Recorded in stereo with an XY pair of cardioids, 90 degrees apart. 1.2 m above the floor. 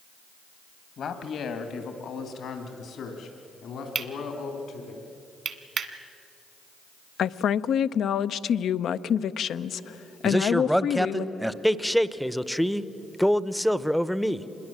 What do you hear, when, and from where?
1.0 s a man speaking: 65° left, 2 m; by 5.0 s 80° left, 4.5 m
4.0 s cutlery clinking: 60° right, 1.5 m
7.2 s a woman speaking: 70° left, 0.6 m
10.2 s a man speaking: straight ahead, 0.8 m
11.6 s a man speaking: straight ahead, 0.7 m